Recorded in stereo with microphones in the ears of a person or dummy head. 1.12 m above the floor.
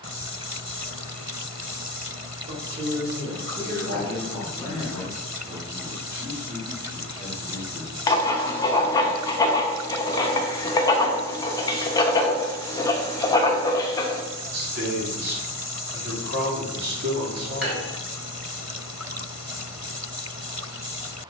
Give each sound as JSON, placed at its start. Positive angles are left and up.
{"t": 2.5, "sound": "a man speaking", "side_deg": -55, "distance_m": 2.5}
{"t": 3.9, "sound": "a man speaking", "side_deg": -70, "distance_m": 2.0}
{"t": 8.1, "sound": "writing", "side_deg": 30, "distance_m": 0.7}
{"t": 14.5, "sound": "a man speaking", "side_deg": -65, "distance_m": 2.0}
{"t": 17.6, "sound": "dishes clattering", "side_deg": -10, "distance_m": 2.0}